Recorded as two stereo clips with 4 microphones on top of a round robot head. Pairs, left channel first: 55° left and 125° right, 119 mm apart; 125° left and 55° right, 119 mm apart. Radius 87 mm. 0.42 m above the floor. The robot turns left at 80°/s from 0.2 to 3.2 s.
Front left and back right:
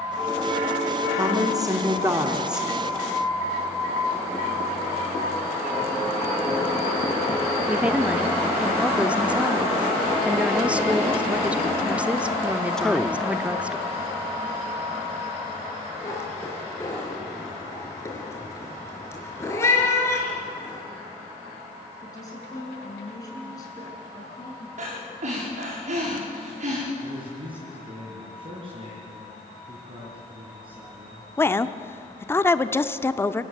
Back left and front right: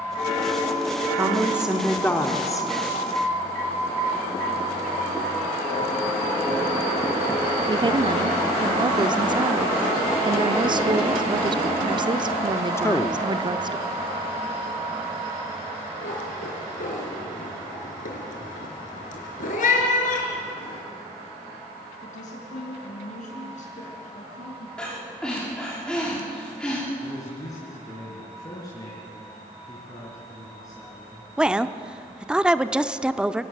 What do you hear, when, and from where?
1.1 s a woman speaking: 90° right, 1.4 m; by 2.7 s 145° left, 1.4 m
7.7 s a woman speaking: 50° right, 0.9 m
12.8 s a man speaking: 130° left, 0.8 m
16.0 s a cat meowing: 120° left, 4 m
22.0 s a woman speaking: 115° left, 7 m
24.8 s breathing: 150° right, 9.5 m
27.0 s a man speaking: 175° right, 5.5 m
31.4 s a woman speaking: 15° left, 0.8 m